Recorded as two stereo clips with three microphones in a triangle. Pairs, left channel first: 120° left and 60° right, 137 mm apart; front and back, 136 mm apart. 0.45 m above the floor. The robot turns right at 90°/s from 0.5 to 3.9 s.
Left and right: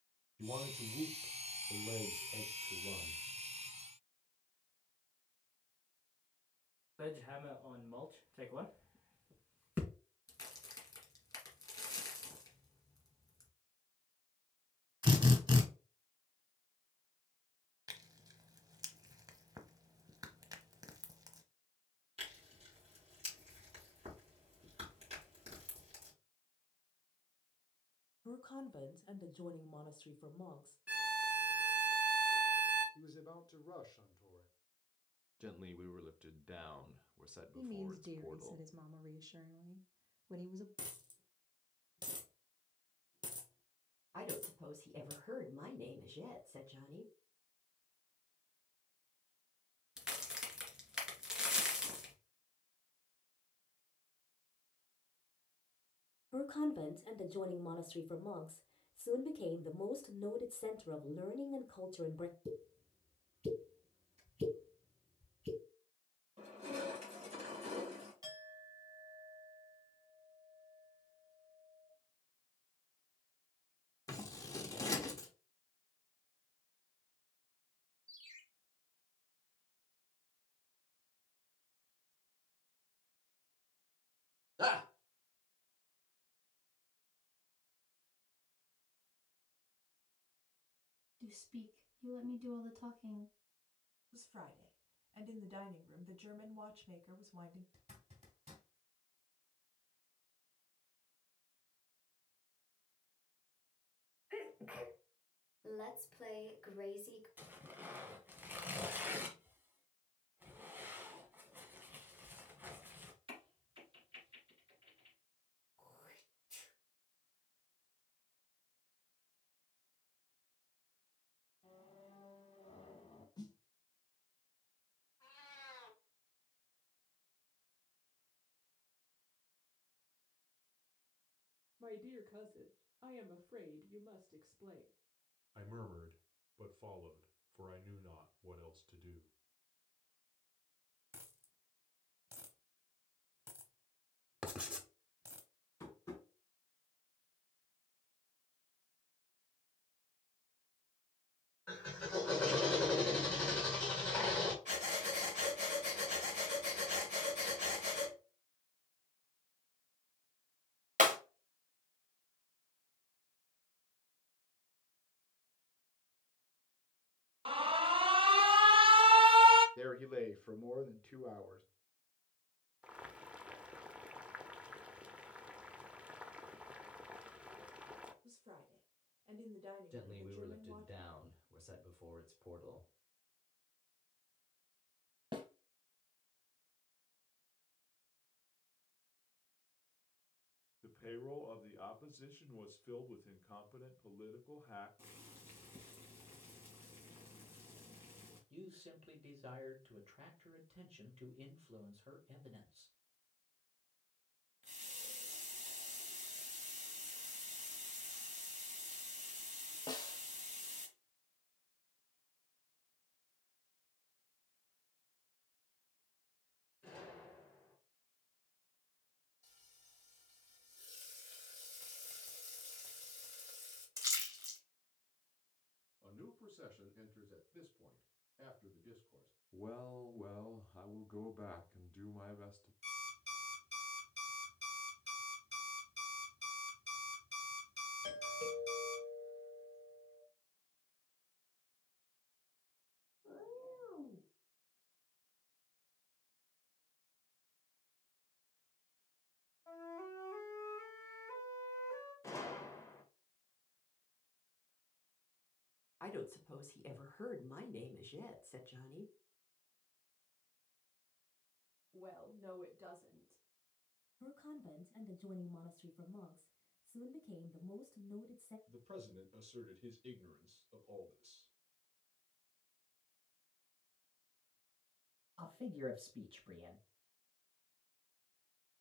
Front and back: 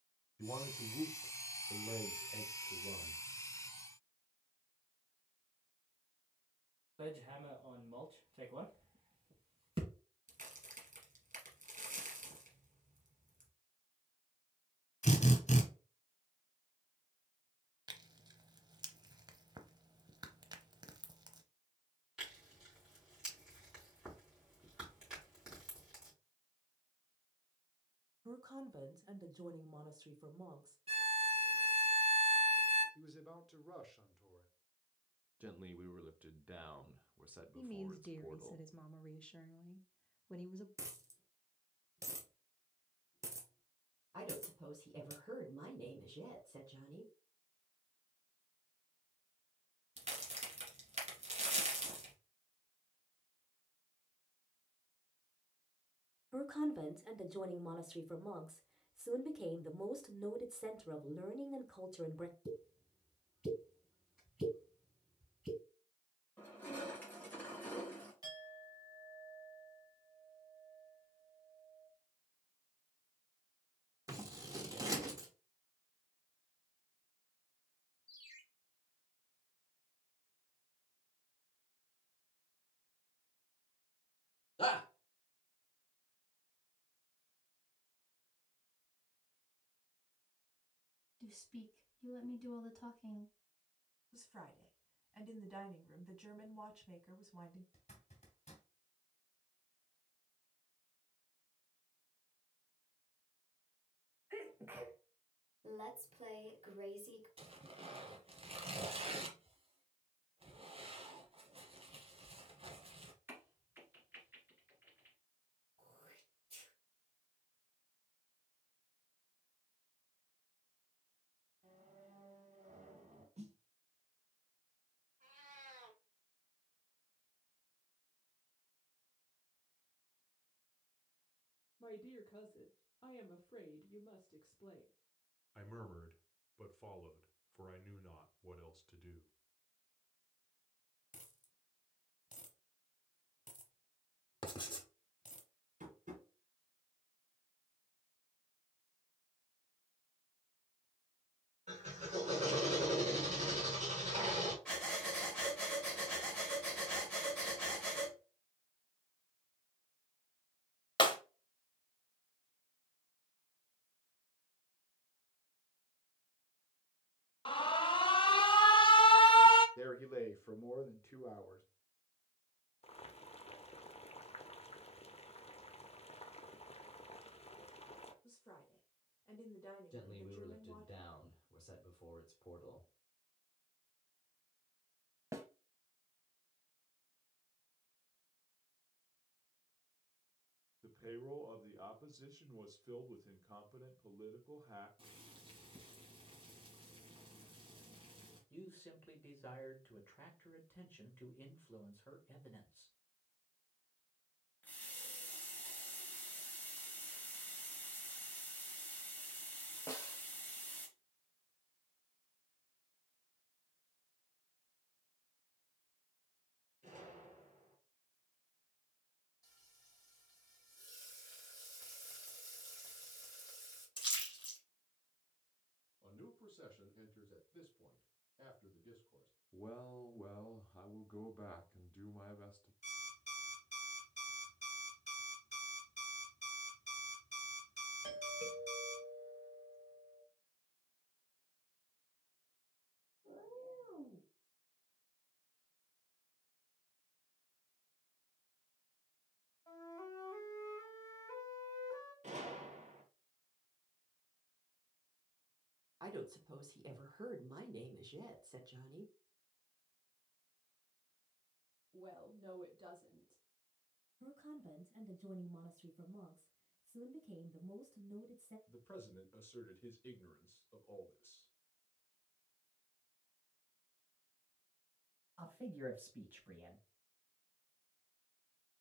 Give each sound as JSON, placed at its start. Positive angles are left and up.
{"t": 0.4, "sound": "a man speaking", "azimuth_deg": -60, "distance_m": 1.6}
{"t": 7.0, "sound": "hammering", "azimuth_deg": -135, "distance_m": 2.5}
{"t": 10.3, "sound": "a crack", "azimuth_deg": -175, "distance_m": 2.0}
{"t": 15.0, "sound": "a drill", "azimuth_deg": -10, "distance_m": 1.4}
{"t": 17.9, "sound": "tearing paper", "azimuth_deg": -120, "distance_m": 0.7}
{"t": 22.2, "sound": "tearing paper", "azimuth_deg": -95, "distance_m": 3.0}
{"t": 28.2, "sound": "a woman speaking", "azimuth_deg": 145, "distance_m": 1.0}
{"t": 30.9, "sound": "a violin", "azimuth_deg": -140, "distance_m": 1.7}
{"t": 33.0, "sound": "a man speaking", "azimuth_deg": 90, "distance_m": 1.0}
{"t": 35.4, "sound": "a man speaking", "azimuth_deg": -125, "distance_m": 0.7}
{"t": 37.5, "sound": "a woman speaking", "azimuth_deg": -75, "distance_m": 0.8}
{"t": 40.8, "sound": "a dropped coin", "azimuth_deg": -115, "distance_m": 1.1}
{"t": 44.1, "sound": "a woman speaking", "azimuth_deg": -120, "distance_m": 2.0}
{"t": 50.0, "sound": "a crack", "azimuth_deg": -145, "distance_m": 1.8}
{"t": 56.3, "sound": "a woman speaking", "azimuth_deg": 95, "distance_m": 1.0}
{"t": 62.5, "sound": "a pop", "azimuth_deg": -95, "distance_m": 3.5}
{"t": 66.4, "sound": "crushing", "azimuth_deg": -75, "distance_m": 2.0}
{"t": 68.2, "sound": "a clink", "azimuth_deg": -120, "distance_m": 2.5}
{"t": 74.1, "sound": "scissors", "azimuth_deg": 155, "distance_m": 1.2}
{"t": 78.1, "sound": "a ringtone", "azimuth_deg": -50, "distance_m": 2.5}
{"t": 84.6, "sound": "a shout", "azimuth_deg": -15, "distance_m": 1.3}
{"t": 91.2, "sound": "a woman speaking", "azimuth_deg": -90, "distance_m": 3.5}
{"t": 94.1, "sound": "a woman speaking", "azimuth_deg": -95, "distance_m": 4.0}
{"t": 97.7, "sound": "a zipper", "azimuth_deg": -30, "distance_m": 2.0}
{"t": 104.3, "sound": "a sneeze", "azimuth_deg": -130, "distance_m": 0.8}
{"t": 105.6, "sound": "a woman speaking", "azimuth_deg": -155, "distance_m": 2.5}
{"t": 107.4, "sound": "tearing paper", "azimuth_deg": -135, "distance_m": 1.1}
{"t": 113.3, "sound": "a crack", "azimuth_deg": -105, "distance_m": 1.8}
{"t": 115.8, "sound": "throat clearing", "azimuth_deg": -145, "distance_m": 3.0}
{"t": 121.6, "sound": "a squeak", "azimuth_deg": 160, "distance_m": 1.2}
{"t": 123.4, "sound": "a snare drum", "azimuth_deg": 170, "distance_m": 0.8}
{"t": 125.2, "sound": "a cat meowing", "azimuth_deg": -170, "distance_m": 2.0}
{"t": 131.8, "sound": "a woman speaking", "azimuth_deg": -25, "distance_m": 1.1}
{"t": 135.6, "sound": "a man speaking", "azimuth_deg": -85, "distance_m": 1.1}
{"t": 141.1, "sound": "a dropped coin", "azimuth_deg": 10, "distance_m": 0.9}
{"t": 144.4, "sound": "writing", "azimuth_deg": 15, "distance_m": 1.1}
{"t": 145.8, "sound": "tapping", "azimuth_deg": -170, "distance_m": 1.9}
{"t": 151.7, "sound": "a drill", "azimuth_deg": -160, "distance_m": 3.0}
{"t": 154.7, "sound": "breathing", "azimuth_deg": -85, "distance_m": 3.0}
{"t": 161.0, "sound": "breaking glass", "azimuth_deg": -50, "distance_m": 1.0}
{"t": 167.4, "sound": "an alarm", "azimuth_deg": -35, "distance_m": 0.5}
{"t": 169.8, "sound": "a man speaking", "azimuth_deg": 45, "distance_m": 0.9}
{"t": 172.8, "sound": "boiling", "azimuth_deg": 20, "distance_m": 0.6}
{"t": 178.2, "sound": "a woman speaking", "azimuth_deg": -70, "distance_m": 1.5}
{"t": 179.9, "sound": "a man speaking", "azimuth_deg": -5, "distance_m": 1.2}
{"t": 185.3, "sound": "a snare drum", "azimuth_deg": -110, "distance_m": 0.8}
{"t": 190.8, "sound": "a man speaking", "azimuth_deg": 175, "distance_m": 1.0}
{"t": 195.0, "sound": "boiling", "azimuth_deg": -130, "distance_m": 2.0}
{"t": 198.5, "sound": "a man speaking", "azimuth_deg": -70, "distance_m": 2.0}
{"t": 204.6, "sound": "a running tap", "azimuth_deg": -75, "distance_m": 1.4}
{"t": 209.9, "sound": "a snare drum", "azimuth_deg": 65, "distance_m": 0.8}
{"t": 216.8, "sound": "a gunshot", "azimuth_deg": -160, "distance_m": 3.0}
{"t": 219.4, "sound": "frying", "azimuth_deg": -60, "distance_m": 2.5}
{"t": 224.0, "sound": "a splash", "azimuth_deg": -15, "distance_m": 1.7}
{"t": 226.0, "sound": "a man speaking", "azimuth_deg": -135, "distance_m": 2.5}
{"t": 229.5, "sound": "a man speaking", "azimuth_deg": 55, "distance_m": 0.7}
{"t": 232.8, "sound": "an alarm clock", "azimuth_deg": -25, "distance_m": 2.5}
{"t": 238.0, "sound": "a doorbell", "azimuth_deg": -110, "distance_m": 3.5}
{"t": 243.2, "sound": "a cat meowing", "azimuth_deg": -150, "distance_m": 2.5}
{"t": 249.7, "sound": "a flute", "azimuth_deg": 55, "distance_m": 1.0}
{"t": 252.2, "sound": "a gunshot", "azimuth_deg": -175, "distance_m": 1.0}
{"t": 256.0, "sound": "a woman speaking", "azimuth_deg": 180, "distance_m": 1.2}
{"t": 261.9, "sound": "a woman speaking", "azimuth_deg": -130, "distance_m": 2.0}
{"t": 264.2, "sound": "a woman speaking", "azimuth_deg": -165, "distance_m": 2.5}
{"t": 268.7, "sound": "a man speaking", "azimuth_deg": -70, "distance_m": 1.4}
{"t": 275.4, "sound": "a man speaking", "azimuth_deg": -105, "distance_m": 2.5}